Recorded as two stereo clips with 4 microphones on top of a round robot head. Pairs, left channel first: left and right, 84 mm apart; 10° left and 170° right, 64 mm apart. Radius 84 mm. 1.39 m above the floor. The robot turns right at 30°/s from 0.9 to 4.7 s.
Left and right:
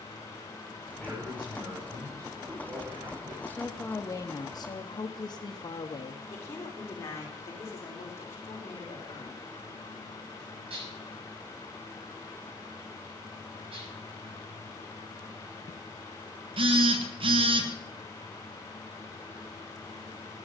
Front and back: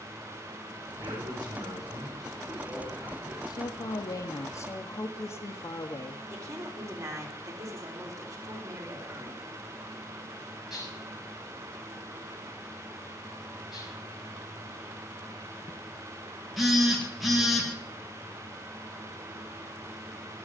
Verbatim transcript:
So far away now, so hopelessly far away. It cannot be denied that this is a most extraordinary occurrence.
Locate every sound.
1.0 s a man speaking: 170° left, 6.5 m; by 3.4 s 115° right, 6.5 m
3.5 s a woman speaking: 10° left, 1.0 m; by 6.2 s 50° left, 1.0 m
6.3 s a woman speaking: 150° left, 4 m
10.7 s dishes clattering: 85° right, 6.5 m
16.6 s a phone buzzing: 80° right, 1.9 m